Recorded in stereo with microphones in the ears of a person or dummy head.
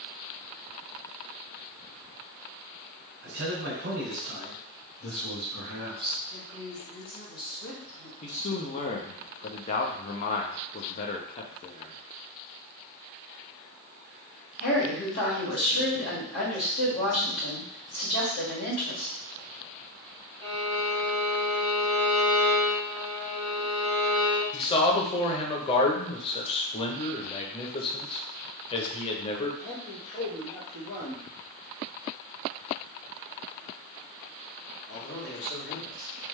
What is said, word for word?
I tethered my pony this time. This was perhaps... We soon learned that a doubt in her mind was better kept from her. Harry, who thought he was shrewd and understood Washington, suggested an interest. He saw before him a garden of such splendor and magnificence as he had never... Henry told me not to run. Although they were so ruthless.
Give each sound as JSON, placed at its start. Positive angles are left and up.
{"t": 3.2, "sound": "a man speaking", "side_deg": -60, "distance_m": 1.3}
{"t": 5.0, "sound": "a man speaking", "side_deg": 55, "distance_m": 1.5}
{"t": 6.3, "sound": "a woman speaking", "side_deg": 75, "distance_m": 2.0}
{"t": 8.2, "sound": "a man speaking", "side_deg": 30, "distance_m": 0.6}
{"t": 14.6, "sound": "a woman speaking", "side_deg": 75, "distance_m": 2.0}
{"t": 20.4, "sound": "a violin", "side_deg": 25, "distance_m": 1.4}
{"t": 24.5, "sound": "a man speaking", "side_deg": 40, "distance_m": 0.8}
{"t": 29.6, "sound": "a man speaking", "side_deg": 15, "distance_m": 1.5}
{"t": 34.9, "sound": "a man speaking", "side_deg": 75, "distance_m": 1.6}